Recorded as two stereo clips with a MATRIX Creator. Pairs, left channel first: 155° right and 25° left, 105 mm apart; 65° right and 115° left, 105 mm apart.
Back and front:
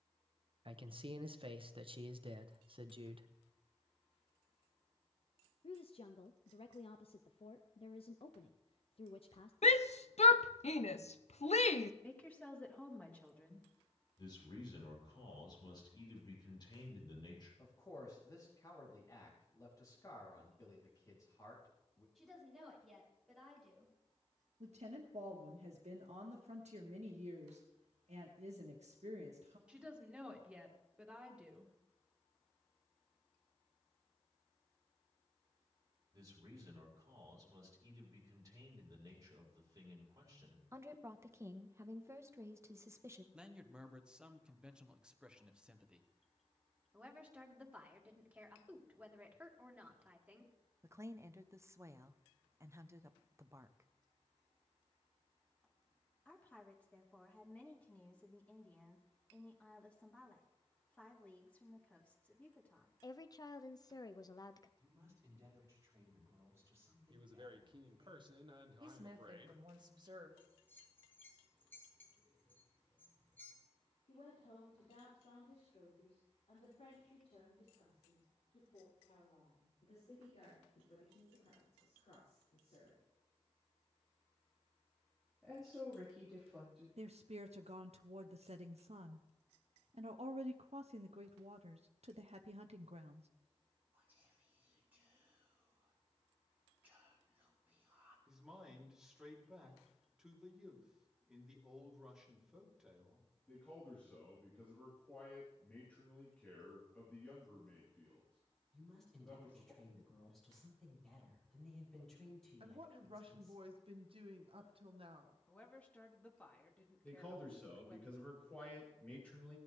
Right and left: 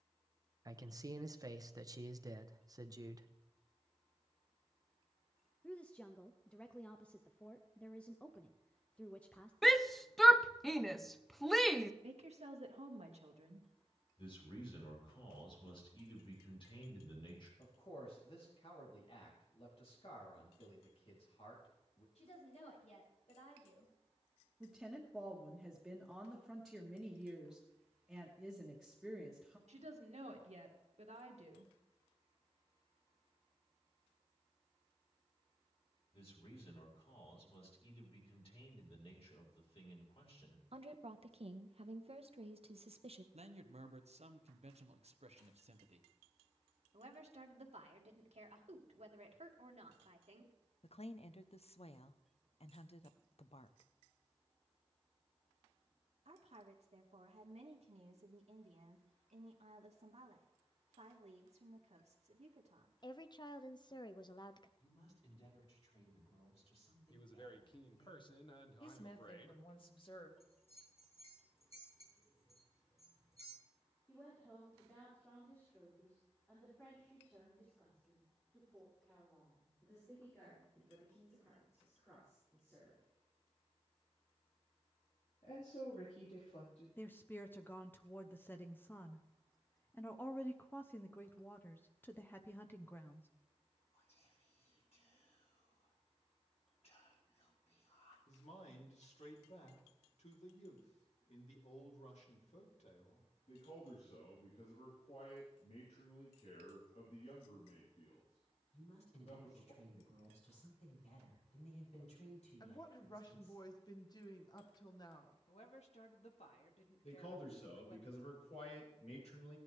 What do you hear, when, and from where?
0.7 s a man speaking: 60° left, 0.7 m
5.6 s a woman speaking: 145° right, 0.6 m
9.6 s a shout: 155° right, 0.7 m
12.0 s a woman speaking: 125° left, 2 m
14.2 s a man speaking: 110° right, 6.5 m
17.6 s a man speaking: 100° right, 3 m
22.1 s a woman speaking: 70° right, 6 m
24.6 s a woman speaking: 25° left, 1.3 m
29.7 s a woman speaking: 105° left, 2 m
36.1 s a man speaking: 35° right, 4 m
40.7 s a woman speaking: 90° left, 1.0 m
43.3 s a man speaking: 105° left, 1.0 m
46.9 s a woman speaking: 100° left, 1.8 m
50.8 s a woman speaking: 45° right, 0.6 m
56.2 s a woman speaking: 125° left, 2 m
63.0 s a woman speaking: 110° right, 0.6 m
64.8 s a woman speaking: 45° right, 7 m
67.1 s a man speaking: 25° right, 1.3 m
68.8 s a woman speaking: 30° right, 1.8 m
70.4 s a bell: 85° right, 3 m
74.1 s a woman speaking: 145° right, 4.5 m
79.8 s a woman speaking: 135° right, 5.5 m
85.4 s a woman speaking: 65° right, 4 m
87.0 s a woman speaking: 5° left, 0.6 m
93.9 s whispering: 55° right, 6 m
98.3 s a man speaking: 65° right, 3 m
103.5 s a man speaking: 80° right, 3.5 m
108.7 s a woman speaking: 70° right, 7 m
112.6 s a woman speaking: 15° right, 1.2 m
115.5 s a woman speaking: 80° right, 1.8 m
117.0 s a man speaking: 80° right, 6 m